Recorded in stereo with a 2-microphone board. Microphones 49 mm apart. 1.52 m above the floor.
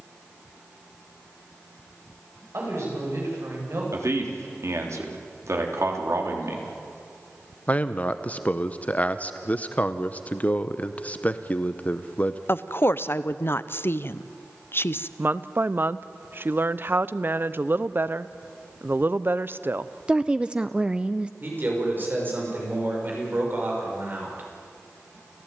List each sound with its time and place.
2.5 s a woman speaking: 80° right, 9.5 m; by 3.8 s 75° right (ahead or behind), 8.5 m
3.9 s a man speaking: 80° right, 3.5 m
7.7 s a man speaking: 30° left (ahead or behind), 0.8 m
12.5 s a woman speaking: 50° left (ahead or behind), 0.7 m
15.2 s a woman speaking: 45° right (ahead or behind), 0.7 m
20.1 s a woman speaking: 20° right (ahead or behind), 0.5 m
21.4 s a man speaking: 40° right (ahead or behind), 6 m